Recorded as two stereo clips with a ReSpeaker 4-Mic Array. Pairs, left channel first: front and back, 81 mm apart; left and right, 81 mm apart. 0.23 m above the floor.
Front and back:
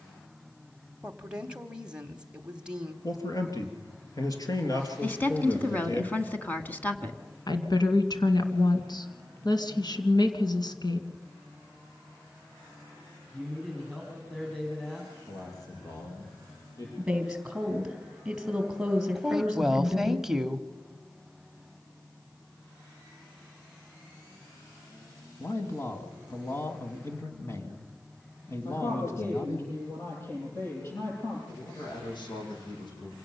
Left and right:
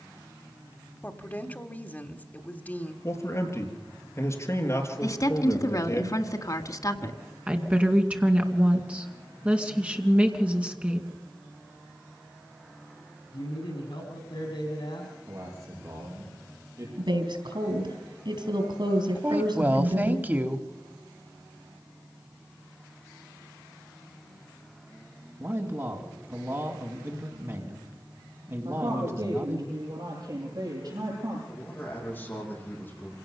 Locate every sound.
1.0 s a woman speaking: 115° left, 1.0 m
3.0 s a man speaking: 35° left, 4 m
5.0 s a woman speaking: 65° left, 1.7 m
7.5 s a woman speaking: 20° right, 2 m
13.3 s a man speaking: 80° left, 9.5 m
15.3 s a man speaking: 45° right, 5.5 m
17.0 s a woman speaking: 95° right, 4 m
19.1 s a woman speaking: 105° right, 1.0 m
25.4 s a man speaking: 45° right, 2.5 m
28.6 s a woman speaking: 55° right, 8 m
31.5 s a man speaking: 20° left, 9 m